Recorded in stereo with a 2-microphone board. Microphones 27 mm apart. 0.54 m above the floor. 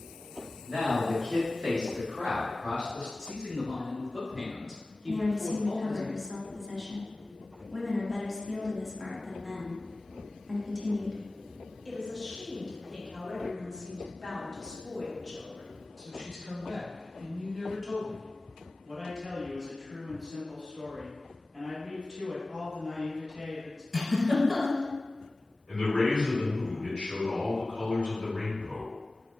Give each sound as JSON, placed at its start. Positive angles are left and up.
{"t": 0.7, "sound": "a man speaking", "side_deg": -45, "distance_m": 1.2}
{"t": 3.2, "sound": "a man speaking", "side_deg": -20, "distance_m": 0.8}
{"t": 5.1, "sound": "a woman speaking", "side_deg": -5, "distance_m": 0.7}
{"t": 11.8, "sound": "a woman speaking", "side_deg": 20, "distance_m": 0.8}
{"t": 16.0, "sound": "a man speaking", "side_deg": 15, "distance_m": 0.9}
{"t": 18.9, "sound": "a man speaking", "side_deg": -30, "distance_m": 1.0}
{"t": 23.9, "sound": "a giggle", "side_deg": -10, "distance_m": 0.8}
{"t": 25.7, "sound": "a man speaking", "side_deg": 50, "distance_m": 1.6}